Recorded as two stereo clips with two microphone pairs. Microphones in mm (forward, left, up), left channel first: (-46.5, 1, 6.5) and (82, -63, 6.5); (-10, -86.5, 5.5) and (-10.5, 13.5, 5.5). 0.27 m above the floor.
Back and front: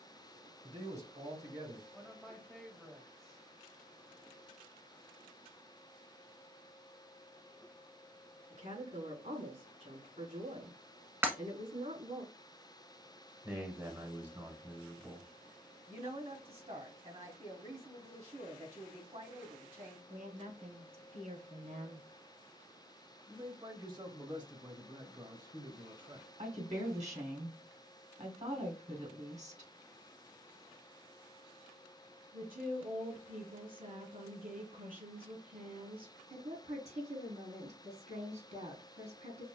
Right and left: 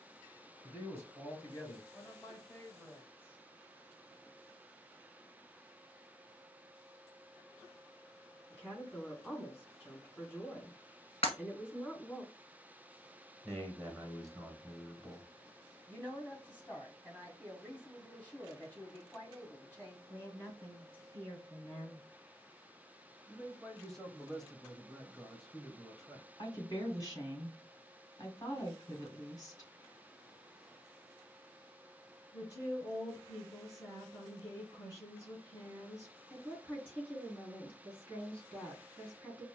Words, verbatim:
Today was altogether one of my favorites. The caterpillar almost jumped for joy, and it was not long. Saying that I was not miserable. You know enough to start, and I feel reasonably sure that you will be quite able to change. We have nothing to fear from them. You may find yourself molested by the black guards whom it will attract. I could bear the shame. I thought I could at least. The two old people sat on the gate cushions with hands. At what particular moment the strange dark first crept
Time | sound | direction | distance
0.6 | a man speaking | 35° right | 2 m
1.9 | a woman speaking | 115° right | 1.0 m
8.5 | a woman speaking | 20° right | 3.5 m
11.2 | breaking glass | 100° right | 1.2 m
13.4 | a man speaking | 5° right | 1.2 m
15.9 | a woman speaking | 20° right | 2.5 m
20.1 | a woman speaking | 20° right | 2.5 m
23.3 | a man speaking | 5° right | 1.2 m
26.4 | a woman speaking | 45° right | 2 m
32.3 | a woman speaking | 40° right | 3 m
36.3 | a woman speaking | 15° right | 3 m